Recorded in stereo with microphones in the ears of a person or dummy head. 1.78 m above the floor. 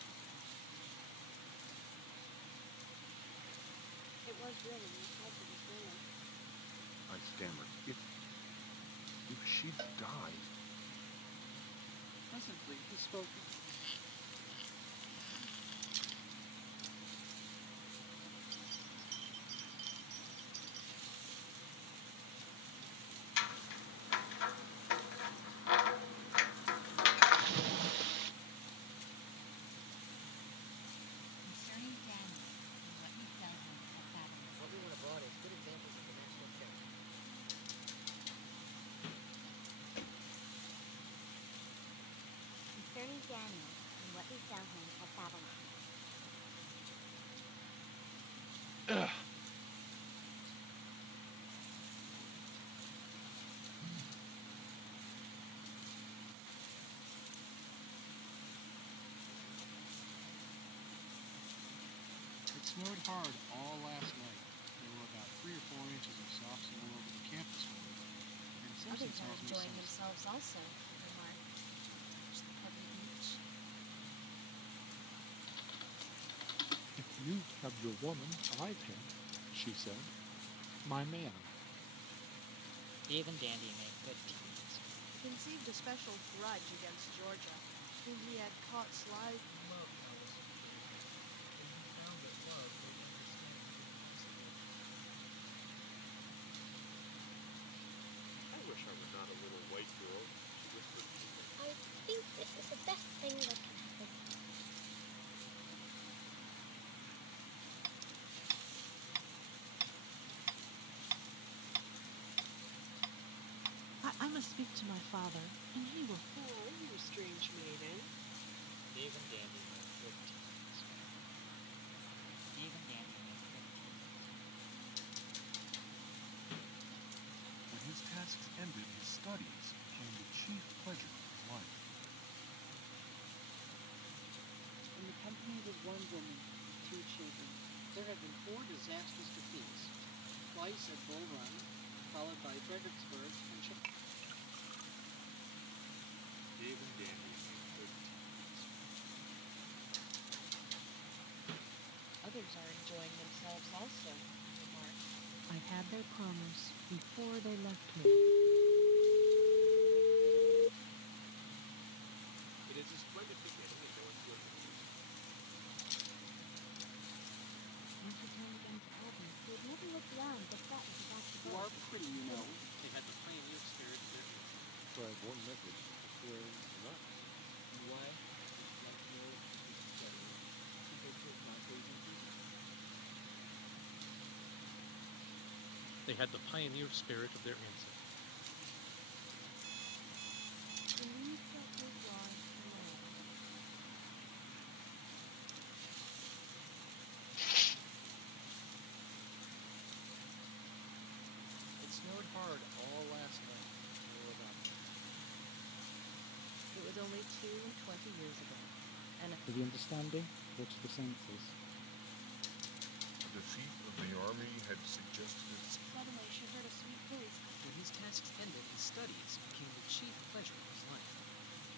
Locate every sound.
4.3 s a woman speaking: 15° left (ahead or behind)
7.1 s a man speaking: 15° left (ahead or behind)
9.8 s a cowbell: 20° right (ahead or behind)
12.3 s a woman speaking: 10° left (ahead or behind)
13.6 s a squeak: 5° left (ahead or behind)
18.5 s keys jangling: 35° right (ahead or behind)
23.4 s scissors: 65° left (ahead or behind)
27.3 s a splash: 55° right (ahead or behind)
31.4 s a woman speaking: 50° left (ahead or behind)
34.6 s a man speaking: 65° right (ahead or behind)
40.0 s a door slam: 55° left (ahead or behind)
42.8 s a woman speaking: 10° left (ahead or behind)
48.9 s a gasp: 5° right (ahead or behind)
53.8 s a phone buzzing: 25° right (ahead or behind)
62.5 s a man speaking: centre (ahead or behind)
68.9 s a woman speaking: 85° right
75.5 s typing on a keyboard: 25° left (ahead or behind)
77.0 s a man speaking: 5° left (ahead or behind)
83.1 s a man speaking: 35° right (ahead or behind)
85.1 s a woman speaking: 65° right (ahead or behind)
89.5 s a man speaking: 90° left
98.5 s a man speaking: 60° left (ahead or behind)
101.6 s a woman speaking: 40° right (ahead or behind)
107.8 s hammering: 15° right (ahead or behind)
114.0 s a woman speaking: 75° right (ahead or behind)
116.3 s a woman speaking: 40° right (ahead or behind)
118.9 s a man speaking: 35° right (ahead or behind)
122.5 s a man speaking: 15° left (ahead or behind)
127.7 s a man speaking: 15° right (ahead or behind)
135.0 s a woman speaking: 45° right (ahead or behind)
137.9 s a man speaking: 25° right (ahead or behind)
143.8 s a clink: 45° right (ahead or behind)
146.6 s a man speaking: 55° right (ahead or behind)
152.2 s a woman speaking: 5° left (ahead or behind)
155.5 s a woman speaking: 55° right (ahead or behind)
158.1 s an alarm: 85° left
162.7 s a man speaking: 85° right
168.0 s a woman speaking: 60° left (ahead or behind)
171.4 s a woman speaking: 20° left (ahead or behind)
172.8 s a man speaking: 75° left (ahead or behind)
175.0 s a man speaking: 5° right (ahead or behind)
177.7 s a man speaking: 65° left (ahead or behind)
186.1 s a man speaking: 70° left (ahead or behind)
189.6 s an alarm clock: 75° right (ahead or behind)
191.0 s a woman speaking: 75° right (ahead or behind)
197.4 s tearing paper: 50° left (ahead or behind)
201.8 s a man speaking: 65° right (ahead or behind)
204.6 s a buzzer: 20° left (ahead or behind)
206.8 s a woman speaking: 55° right (ahead or behind)
209.5 s a man speaking: 35° left (ahead or behind)
213.2 s a man speaking: 70° right (ahead or behind)
215.9 s a woman speaking: 45° right (ahead or behind)
217.6 s a man speaking: 75° left (ahead or behind)